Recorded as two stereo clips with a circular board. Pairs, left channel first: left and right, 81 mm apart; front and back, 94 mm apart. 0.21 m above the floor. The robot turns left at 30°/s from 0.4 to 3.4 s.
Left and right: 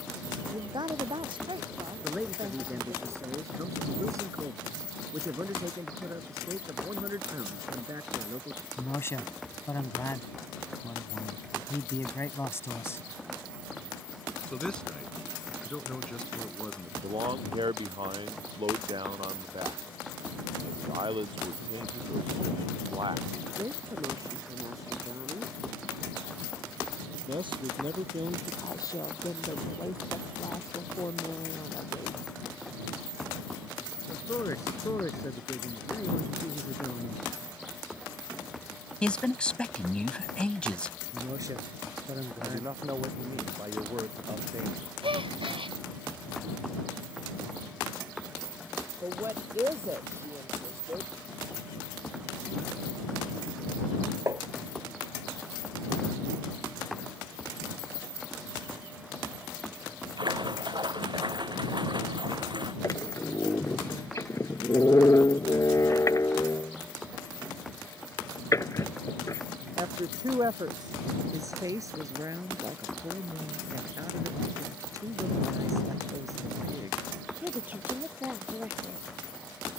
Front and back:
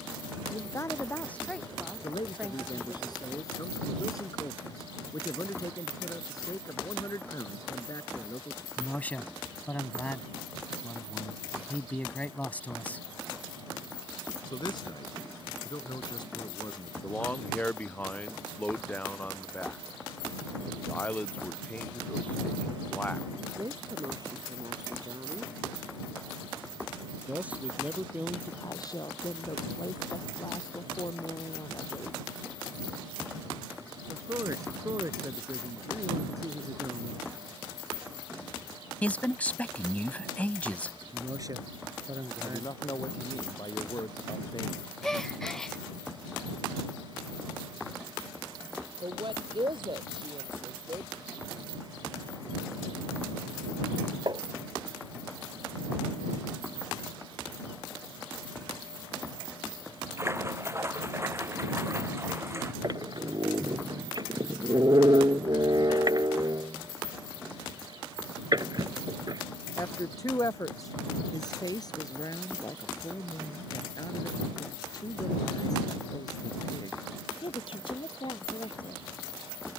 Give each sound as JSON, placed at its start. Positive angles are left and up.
{"t": 0.5, "sound": "a woman speaking", "azimuth_deg": -50}
{"t": 2.0, "sound": "a man speaking", "azimuth_deg": -5}
{"t": 8.8, "sound": "a man speaking", "azimuth_deg": 60}
{"t": 14.5, "sound": "a man speaking", "azimuth_deg": 15}
{"t": 17.0, "sound": "a man speaking", "azimuth_deg": -75}
{"t": 23.6, "sound": "a woman speaking", "azimuth_deg": -135}
{"t": 27.3, "sound": "a man speaking", "azimuth_deg": -105}
{"t": 28.6, "sound": "a woman speaking", "azimuth_deg": 45}
{"t": 34.1, "sound": "a man speaking", "azimuth_deg": 135}
{"t": 39.0, "sound": "a man speaking", "azimuth_deg": 40}
{"t": 41.1, "sound": "a man speaking", "azimuth_deg": -135}
{"t": 42.4, "sound": "a man speaking", "azimuth_deg": -40}
{"t": 45.0, "sound": "a gasp", "azimuth_deg": -85}
{"t": 49.0, "sound": "a woman speaking", "azimuth_deg": -150}
{"t": 54.3, "sound": "tapping", "azimuth_deg": -140}
{"t": 60.2, "sound": "a splash", "azimuth_deg": -120}
{"t": 62.8, "sound": "a squeak", "azimuth_deg": 140}
{"t": 69.8, "sound": "a woman speaking", "azimuth_deg": -55}
{"t": 71.3, "sound": "a woman speaking", "azimuth_deg": -45}
{"t": 77.4, "sound": "a woman speaking", "azimuth_deg": -20}